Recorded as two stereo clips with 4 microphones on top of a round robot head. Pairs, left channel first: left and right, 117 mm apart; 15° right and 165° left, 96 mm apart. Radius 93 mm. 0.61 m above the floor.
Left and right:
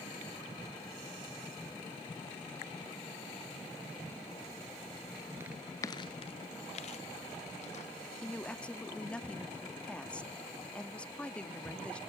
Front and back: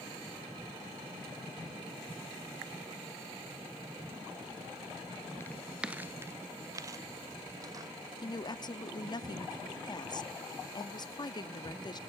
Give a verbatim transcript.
He knew absolutely nothing of the past, and was quite ignorant that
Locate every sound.
5.4 s footsteps: 45° right, 0.6 m; by 7.9 s 115° left, 1.9 m
8.2 s a woman speaking: 10° left, 1.2 m